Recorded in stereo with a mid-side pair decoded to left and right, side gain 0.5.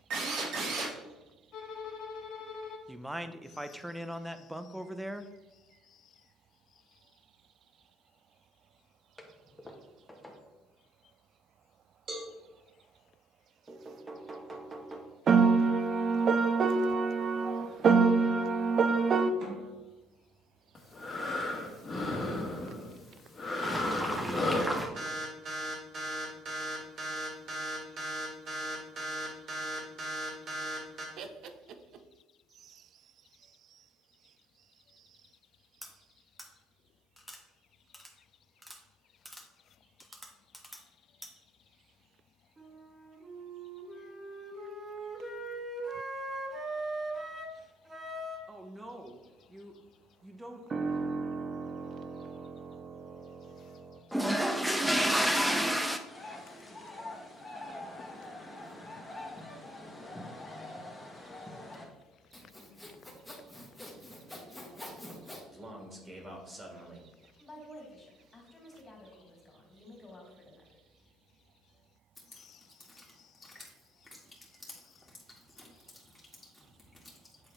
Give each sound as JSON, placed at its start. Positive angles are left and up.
{"t": 0.1, "sound": "a drill", "azimuth_deg": -70, "distance_m": 1.8}
{"t": 1.5, "sound": "a violin", "azimuth_deg": 65, "distance_m": 0.8}
{"t": 2.9, "sound": "a man speaking", "azimuth_deg": -5, "distance_m": 0.6}
{"t": 9.2, "sound": "a toilet flushing", "azimuth_deg": 15, "distance_m": 1.2}
{"t": 12.1, "sound": "a cowbell", "azimuth_deg": -45, "distance_m": 1.9}
{"t": 13.7, "sound": "knocking", "azimuth_deg": -25, "distance_m": 1.1}
{"t": 15.3, "sound": "a piano", "azimuth_deg": -45, "distance_m": 0.5}
{"t": 19.4, "sound": "a snare drum", "azimuth_deg": -65, "distance_m": 2.0}
{"t": 20.8, "sound": "breathing", "azimuth_deg": 35, "distance_m": 2.0}
{"t": 23.6, "sound": "boiling", "azimuth_deg": -10, "distance_m": 1.2}
{"t": 25.0, "sound": "an alarm", "azimuth_deg": -40, "distance_m": 1.9}
{"t": 31.2, "sound": "laughter", "azimuth_deg": -60, "distance_m": 0.7}
{"t": 35.8, "sound": "cutlery clinking", "azimuth_deg": -5, "distance_m": 1.2}
{"t": 42.6, "sound": "a flute", "azimuth_deg": -25, "distance_m": 1.5}
{"t": 48.5, "sound": "a woman speaking", "azimuth_deg": -15, "distance_m": 1.2}
{"t": 50.7, "sound": "a piano", "azimuth_deg": -35, "distance_m": 0.6}
{"t": 54.1, "sound": "a toilet flushing", "azimuth_deg": -5, "distance_m": 0.6}
{"t": 56.1, "sound": "a bird", "azimuth_deg": 20, "distance_m": 1.6}
{"t": 62.3, "sound": "sawing", "azimuth_deg": 10, "distance_m": 1.6}
{"t": 65.5, "sound": "a man speaking", "azimuth_deg": -25, "distance_m": 1.8}
{"t": 67.4, "sound": "a woman speaking", "azimuth_deg": 30, "distance_m": 3.0}
{"t": 72.2, "sound": "dripping", "azimuth_deg": 15, "distance_m": 1.9}